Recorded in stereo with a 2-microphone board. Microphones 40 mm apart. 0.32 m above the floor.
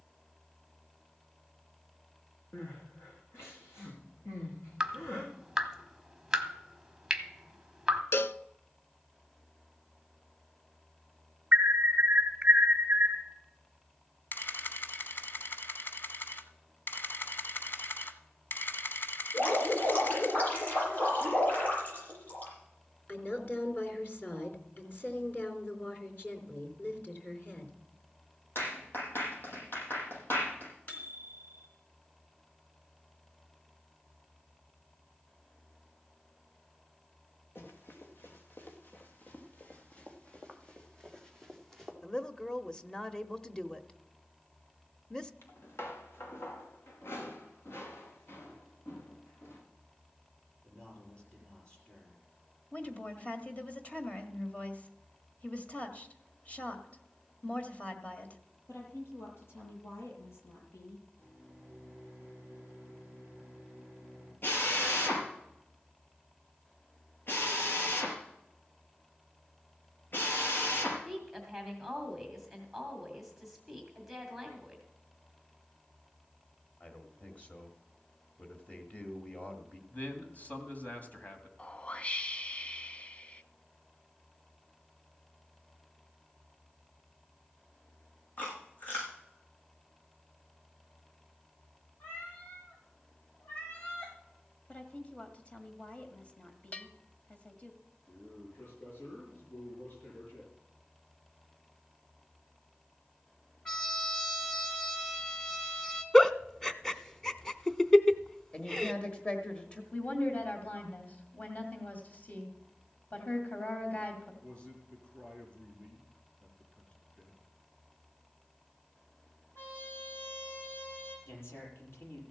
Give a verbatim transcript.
I knelt down by her side, and setting down the water gently, lifted her head. The little girl was not able to do it. Miss Winterbourne fancied there was a tremor in her voice. He was touched, shocked, mortified by it. But I think you ought to tell me why it must not be. Think of having always and always to speak a dead language. I don't think so. But if they do, we ought to be... Then some disaster happened. But I think you ought to tell me why it must not be, as I do. Dear trespassers, will you let us take our check? And you can't expect her to... Tr we wondered at our blindness, when nothing was to see, but heard Carrara guide put... Was it the cry of relief at the touch of death? Genseric continued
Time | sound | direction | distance
2.5 | crying | 80° left | 5.5 m
4.8 | dripping | 15° right (ahead or behind) | 1.2 m
8.1 | a cowbell | 80° left | 0.6 m
11.5 | an alarm | 20° right (ahead or behind) | 2 m
14.3 | a camera shutter | 60° left (ahead or behind) | 0.8 m
19.3 | dripping | 45° left (ahead or behind) | 7 m
23.1 | a woman speaking | 50° left (ahead or behind) | 3.5 m
28.6 | a clap | 65° left (ahead or behind) | 8 m
30.9 | a microwave | 50° left (ahead or behind) | 3.5 m
37.5 | running footsteps | 65° left (ahead or behind) | 3.5 m
42.0 | a woman speaking | 20° left (ahead or behind) | 0.9 m
45.4 | footsteps | 85° left | 3.5 m
50.6 | a man speaking | 30° left (ahead or behind) | 6.5 m
52.7 | a woman speaking | 35° left (ahead or behind) | 1.8 m
58.7 | a woman speaking | 75° left (ahead or behind) | 7 m
61.2 | a microwave | 80° left | 8 m
64.4 | a drill | 60° left (ahead or behind) | 4.5 m
71.0 | a woman speaking | centre (ahead or behind) | 2 m
76.8 | a man speaking | 40° left (ahead or behind) | 1.8 m
79.9 | a man speaking | 40° left (ahead or behind) | 2.5 m
81.6 | a whoosh | 35° left (ahead or behind) | 0.6 m
88.4 | chewing | 40° left (ahead or behind) | 8 m
92.0 | a cat meowing | 35° left (ahead or behind) | 6 m
94.7 | a woman speaking | 35° left (ahead or behind) | 1.8 m
96.7 | a bell | 35° left (ahead or behind) | 1.0 m
98.1 | a man speaking | 55° left (ahead or behind) | 5.5 m
103.7 | a trumpet | 30° left (ahead or behind) | 3 m
106.1 | a giggle | 15° left (ahead or behind) | 0.6 m
108.5 | a woman speaking | 30° left (ahead or behind) | 1.3 m
109.9 | a woman speaking | 45° left (ahead or behind) | 1.9 m
114.4 | a man speaking | 25° left (ahead or behind) | 4.5 m
119.5 | a trumpet | 75° left (ahead or behind) | 5.5 m
121.2 | a man speaking | 80° left | 7 m